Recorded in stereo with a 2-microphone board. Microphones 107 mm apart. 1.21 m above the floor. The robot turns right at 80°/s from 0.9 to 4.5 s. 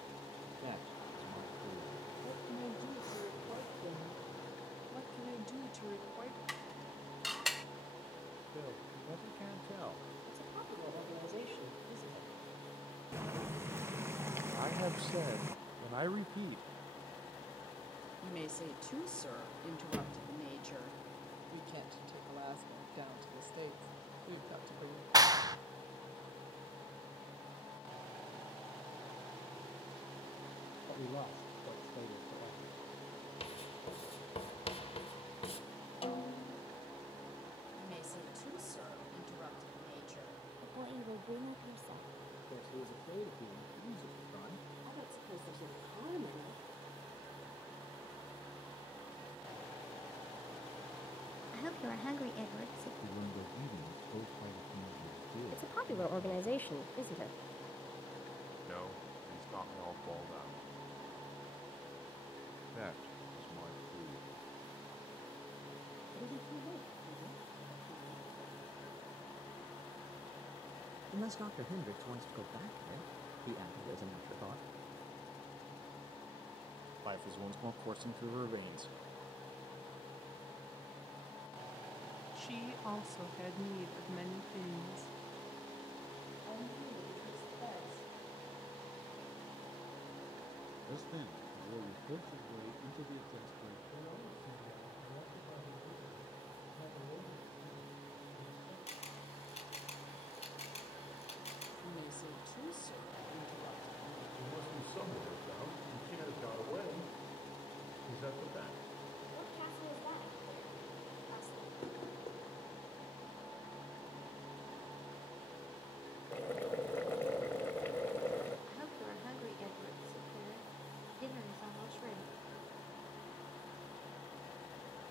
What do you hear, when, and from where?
0.6 s a man speaking: 70° right (ahead or behind), 1.6 m; by 2.0 s 25° right (ahead or behind), 1.6 m
2.2 s a woman speaking: 125° left, 4 m; by 4.2 s 75° right, 4 m
4.9 s a woman speaking: centre (ahead or behind), 2.5 m
6.5 s dishes clattering: centre (ahead or behind), 0.6 m
8.5 s a man speaking: 20° right (ahead or behind), 1.0 m
10.3 s a woman speaking: 85° right, 4.5 m
13.1 s boiling: 25° right (ahead or behind), 0.7 m
14.6 s a man speaking: 45° right (ahead or behind), 0.7 m
18.2 s a woman speaking: 10° left (ahead or behind), 1.9 m
19.9 s a thud: 10° right (ahead or behind), 0.5 m
21.5 s a woman speaking: 50° right (ahead or behind), 1.7 m
25.1 s a clap: 35° right (ahead or behind), 0.7 m
30.9 s a man speaking: 75° left (ahead or behind), 0.8 m
33.4 s writing: 65° left (ahead or behind), 1.9 m
36.0 s a snare drum: 60° left (ahead or behind), 0.6 m
37.8 s a woman speaking: 5° right (ahead or behind), 5.5 m
40.6 s a woman speaking: 65° right (ahead or behind), 0.7 m
42.5 s a man speaking: 40° left (ahead or behind), 1.6 m
44.9 s a woman speaking: 45° right (ahead or behind), 3 m
51.5 s a woman speaking: 5° left (ahead or behind), 1.7 m
53.0 s a man speaking: 70° left (ahead or behind), 0.6 m
55.5 s a woman speaking: 15° left (ahead or behind), 0.9 m
58.7 s a man speaking: 5° left (ahead or behind), 1.8 m
62.7 s a man speaking: 5° right (ahead or behind), 0.8 m
66.2 s a woman speaking: 20° left (ahead or behind), 2 m
71.1 s a man speaking: 30° right (ahead or behind), 0.8 m
77.0 s a man speaking: 45° right (ahead or behind), 0.6 m
82.3 s a woman speaking: centre (ahead or behind), 1.2 m
86.4 s a woman speaking: 25° left (ahead or behind), 8.5 m
90.9 s a man speaking: 35° right (ahead or behind), 0.8 m
93.9 s a man speaking: 50° left (ahead or behind), 6.5 m
98.9 s a camera shutter: 80° left, 5.5 m
101.8 s a woman speaking: 45° left (ahead or behind), 1.1 m
104.4 s a man speaking: 15° left (ahead or behind), 4.5 m
109.3 s a woman speaking: 75° left (ahead or behind), 3.5 m
111.8 s knocking: 70° left (ahead or behind), 4 m
116.3 s boiling: 20° left (ahead or behind), 1.9 m
118.7 s a woman speaking: 10° right (ahead or behind), 3 m